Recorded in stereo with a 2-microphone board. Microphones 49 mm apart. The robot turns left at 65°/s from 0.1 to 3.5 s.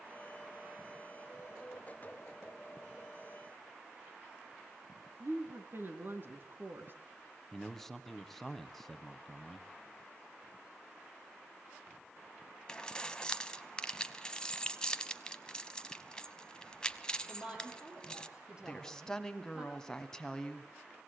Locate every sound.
5.2 s a woman speaking: 50° right (ahead or behind), 2.0 m
7.5 s a man speaking: 5° left (ahead or behind), 1.4 m
12.7 s keys jangling: 15° left (ahead or behind), 0.8 m
17.3 s a woman speaking: 20° right (ahead or behind), 9 m
18.6 s a woman speaking: 10° left (ahead or behind), 1.3 m